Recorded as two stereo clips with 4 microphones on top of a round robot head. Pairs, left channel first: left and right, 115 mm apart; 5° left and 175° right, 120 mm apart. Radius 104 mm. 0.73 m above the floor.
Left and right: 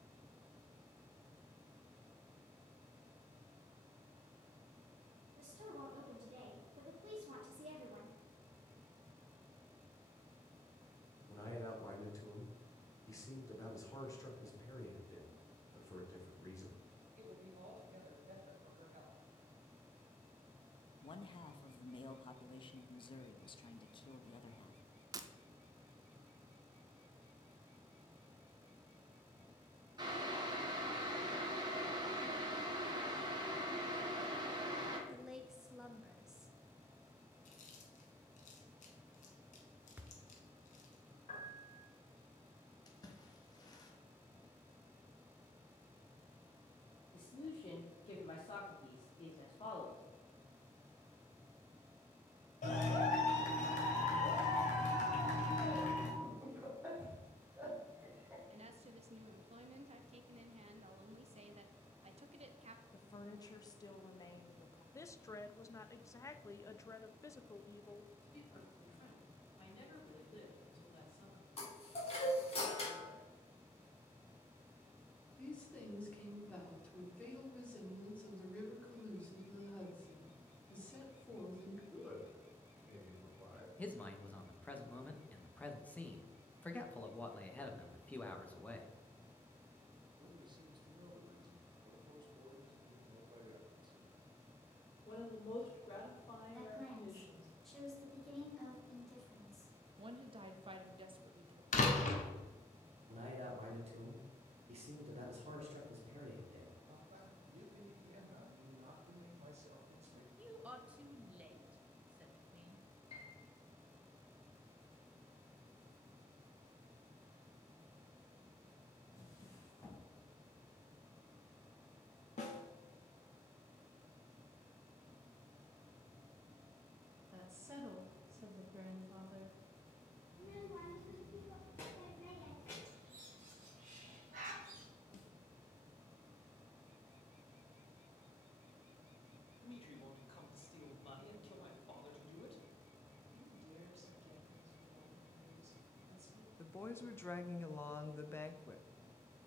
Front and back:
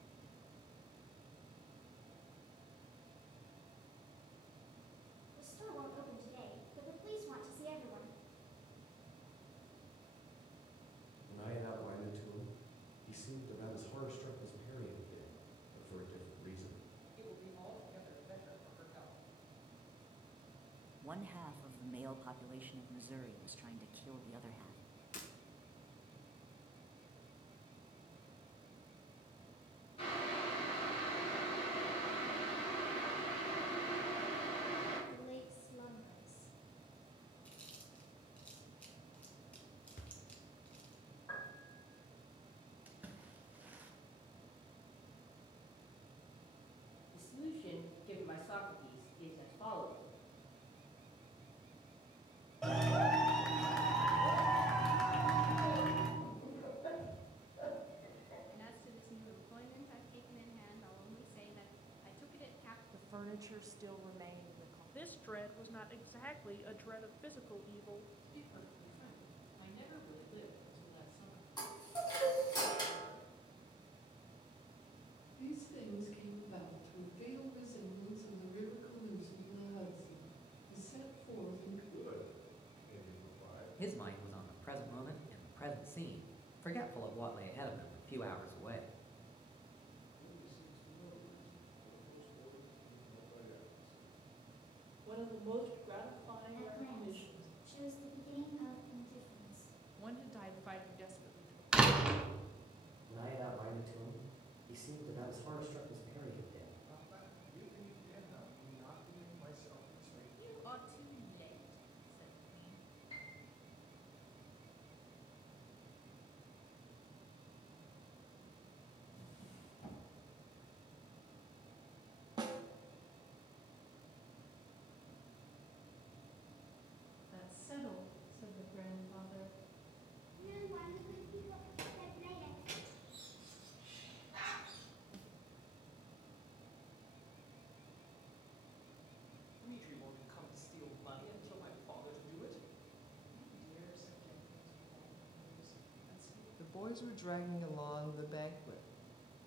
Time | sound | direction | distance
5.4 | a woman speaking | 125° right | 1.6 m
11.3 | a man speaking | 30° left | 2 m
17.2 | a woman speaking | 85° right | 2 m
21.0 | a man speaking | 110° left | 0.7 m
25.1 | breaking glass | 30° right | 0.5 m
30.0 | boiling | 40° right | 1.7 m
35.1 | a woman speaking | 5° right | 0.8 m
37.5 | chewing | 85° left | 1.5 m
40.0 | a thud | 15° right | 0.8 m
41.3 | a piano | 65° left | 2.5 m
42.9 | a splash | 115° left | 1.3 m
47.1 | a man speaking | 50° left | 1.4 m
52.6 | a clap | 90° left | 2.5 m
56.2 | laughter | 15° right | 2.5 m
58.5 | a woman speaking | 70° right | 0.9 m
62.9 | a woman speaking | 135° left | 0.9 m
64.9 | a woman speaking | 65° left | 0.6 m
68.2 | a woman speaking | 50° left | 3.5 m
71.6 | a chime | 60° left | 2.5 m
75.4 | a woman speaking | 10° left | 2.5 m
81.9 | a man speaking | 5° right | 3 m
83.8 | a man speaking | 35° left | 1.1 m
90.2 | a man speaking | 40° right | 1.5 m
95.0 | a woman speaking | 145° left | 2.5 m
96.5 | a woman speaking | straight ahead | 2.5 m
100.0 | a woman speaking | 90° right | 0.9 m
101.7 | a door slam | 100° left | 1.1 m
103.1 | a man speaking | 115° right | 2.5 m
106.9 | a man speaking | 95° right | 1.2 m
110.4 | a woman speaking | 25° right | 0.9 m
113.1 | a piano | 50° left | 3 m
119.2 | a drawer | 25° left | 2 m
122.4 | a snare drum | 130° left | 0.8 m
127.3 | a woman speaking | 50° right | 1.1 m
130.3 | a child speaking | 165° left | 0.9 m
132.8 | a bird | 115° right | 1.4 m
135.1 | a snare drum | 105° left | 0.8 m
139.6 | a man speaking | 65° left | 1.6 m
143.3 | a woman speaking | 95° right | 2.5 m
146.6 | a woman speaking | 30° left | 0.6 m